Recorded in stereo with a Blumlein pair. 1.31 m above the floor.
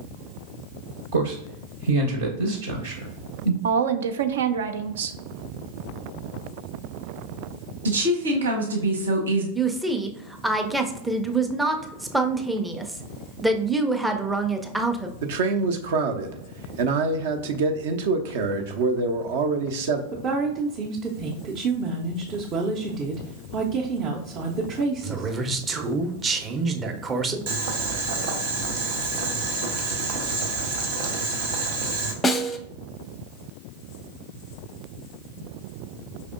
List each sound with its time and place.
1.1 s a man speaking: 65° right, 1.0 m
3.6 s a woman speaking: 60° right, 0.5 m
7.8 s a woman speaking: 70° right, 1.2 m
9.6 s a woman speaking: 5° right, 0.6 m
15.2 s a man speaking: 55° right, 0.7 m
20.1 s a woman speaking: 30° right, 0.7 m
25.0 s a man speaking: 20° right, 0.7 m
27.5 s boiling: 60° right, 1.1 m
32.2 s a snare drum: 15° left, 0.6 m